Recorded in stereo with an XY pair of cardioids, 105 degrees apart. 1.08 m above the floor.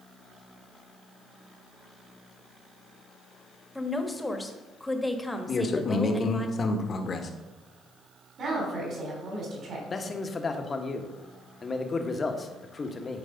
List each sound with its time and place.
3.8 s a woman speaking: 10° left, 1.3 m
5.5 s a man speaking: 40° left, 1.3 m
8.4 s a woman speaking: 60° right, 4 m
9.9 s a man speaking: 30° left, 1.2 m